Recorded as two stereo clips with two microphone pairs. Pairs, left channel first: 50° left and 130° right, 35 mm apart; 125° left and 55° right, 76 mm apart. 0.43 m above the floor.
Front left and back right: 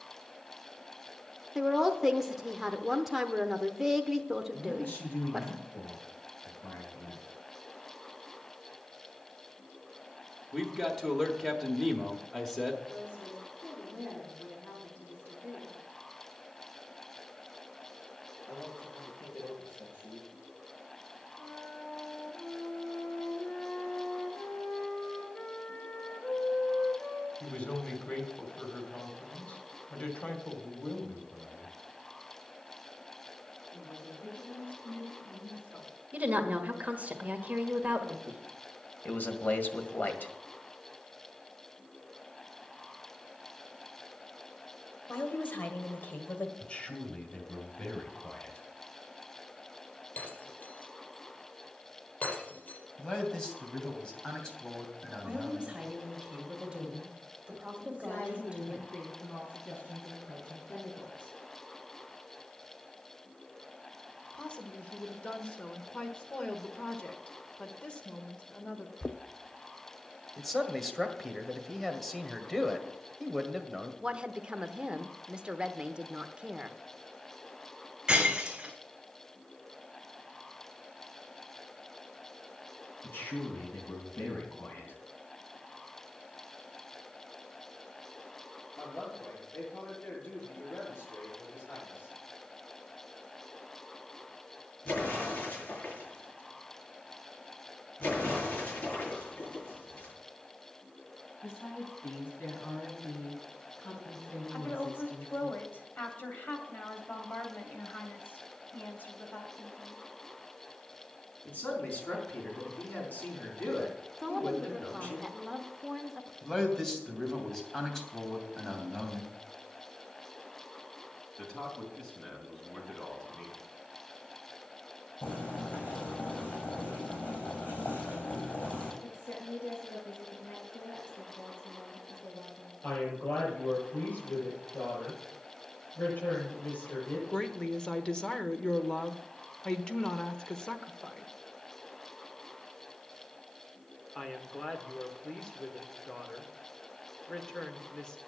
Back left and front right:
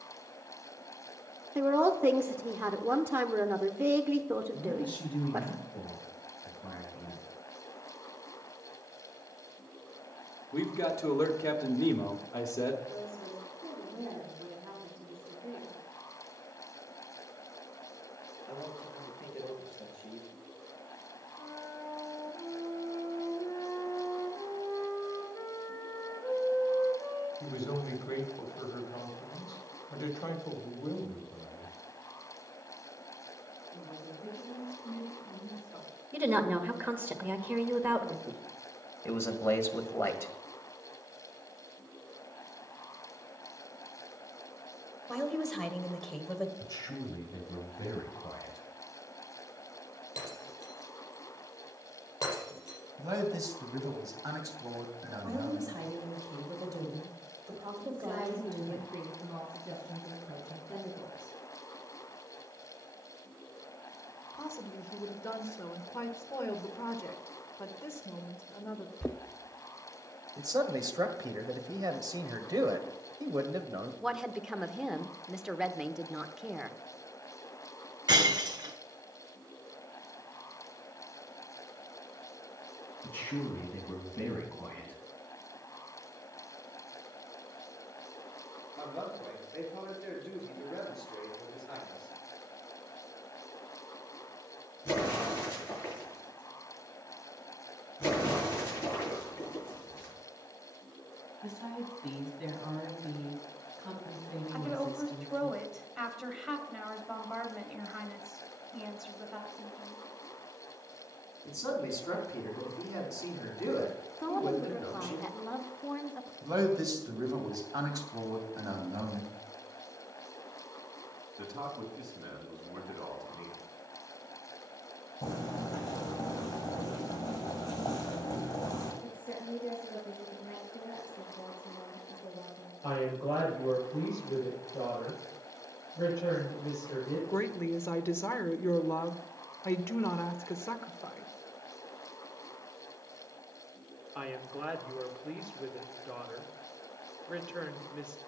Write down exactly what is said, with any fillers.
They were all things that he had at one time or another vaguely thought of doing. What was she doing but that for? Inquired Glenn. We've got to alert Captain Nemo, I said. He was only grateful for her confidence, and a trifle bewildered by it. You do not know how constantly I carry you about with me. It was ablaze with light. While he was hiding in the cave of a... But surely they were very quiet. Without this, the river was unexplored and unknown. While he was hiding in the cave of Adoni, the prophet of God his movement freed from all suggestions of approaching thunderbolts. Possibly he would have done so and quite spoiled the project, but at this moment, another... It suddenly struck Peter that if he hadn't seen her do it, he wouldn't have known. What had become of him, Mister Redmayne did not care. But surely they were very quiet. On one point, they thought it their duty to remonstrate with His Highness. Besides these, there are the contemplating. I can overthrow it after half an hour's bombardment, Your Highness, he answered without thinking. It suddenly struck Peter that if he hadn't seen her do it, Solomon would reply that love forms a... Below this, the river was unexplored and unknown. The talk with this man was worth it all to me. It certainly does look as if it might clear up, said Baltimore as they walked off. I am glad you are pleased with it, daughter, returned Mister Dick. Greatly as I desire your love, I do not ask a sacrifice. I am glad you are pleased with it, daughter, returned Miss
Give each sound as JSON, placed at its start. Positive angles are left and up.
{"t": 1.6, "sound": "a woman speaking", "azimuth_deg": -55, "distance_m": 0.8}
{"t": 4.5, "sound": "a man speaking", "azimuth_deg": 60, "distance_m": 6.0}
{"t": 10.5, "sound": "a man speaking", "azimuth_deg": 125, "distance_m": 1.4}
{"t": 12.8, "sound": "a woman speaking", "azimuth_deg": 5, "distance_m": 5.5}
{"t": 18.5, "sound": "a man speaking", "azimuth_deg": 45, "distance_m": 8.0}
{"t": 21.4, "sound": "a flute", "azimuth_deg": 75, "distance_m": 6.5}
{"t": 27.4, "sound": "a man speaking", "azimuth_deg": 90, "distance_m": 2.5}
{"t": 33.7, "sound": "a woman speaking", "azimuth_deg": 75, "distance_m": 4.0}
{"t": 36.1, "sound": "a woman speaking", "azimuth_deg": -110, "distance_m": 1.6}
{"t": 39.0, "sound": "a man speaking", "azimuth_deg": 75, "distance_m": 1.6}
{"t": 45.1, "sound": "a woman speaking", "azimuth_deg": 40, "distance_m": 1.4}
{"t": 46.6, "sound": "a man speaking", "azimuth_deg": 100, "distance_m": 2.5}
{"t": 50.2, "sound": "breaking glass", "azimuth_deg": 85, "distance_m": 5.0}
{"t": 53.0, "sound": "a man speaking", "azimuth_deg": -15, "distance_m": 2.5}
{"t": 55.2, "sound": "a woman speaking", "azimuth_deg": -75, "distance_m": 2.0}
{"t": 57.9, "sound": "a woman speaking", "azimuth_deg": 10, "distance_m": 5.5}
{"t": 64.3, "sound": "a woman speaking", "azimuth_deg": 90, "distance_m": 1.0}
{"t": 69.0, "sound": "knocking", "azimuth_deg": 65, "distance_m": 0.5}
{"t": 70.4, "sound": "a man speaking", "azimuth_deg": -35, "distance_m": 1.6}
{"t": 74.0, "sound": "a woman speaking", "azimuth_deg": -130, "distance_m": 0.8}
{"t": 78.1, "sound": "breaking glass", "azimuth_deg": -65, "distance_m": 1.3}
{"t": 83.0, "sound": "a man speaking", "azimuth_deg": 65, "distance_m": 3.5}
{"t": 88.8, "sound": "a man speaking", "azimuth_deg": 35, "distance_m": 7.5}
{"t": 94.8, "sound": "an explosion", "azimuth_deg": 65, "distance_m": 6.5}
{"t": 101.4, "sound": "a woman speaking", "azimuth_deg": 25, "distance_m": 4.0}
{"t": 104.5, "sound": "a woman speaking", "azimuth_deg": 30, "distance_m": 2.0}
{"t": 111.5, "sound": "a man speaking", "azimuth_deg": 75, "distance_m": 4.0}
{"t": 114.2, "sound": "a woman speaking", "azimuth_deg": 140, "distance_m": 1.4}
{"t": 116.4, "sound": "a man speaking", "azimuth_deg": -25, "distance_m": 3.0}
{"t": 121.4, "sound": "a man speaking", "azimuth_deg": -15, "distance_m": 4.5}
{"t": 125.2, "sound": "boiling", "azimuth_deg": 85, "distance_m": 5.0}
{"t": 129.0, "sound": "a woman speaking", "azimuth_deg": 60, "distance_m": 7.5}
{"t": 132.8, "sound": "a woman speaking", "azimuth_deg": 80, "distance_m": 6.5}
{"t": 137.3, "sound": "a woman speaking", "azimuth_deg": 100, "distance_m": 0.9}
{"t": 144.2, "sound": "a woman speaking", "azimuth_deg": 5, "distance_m": 1.4}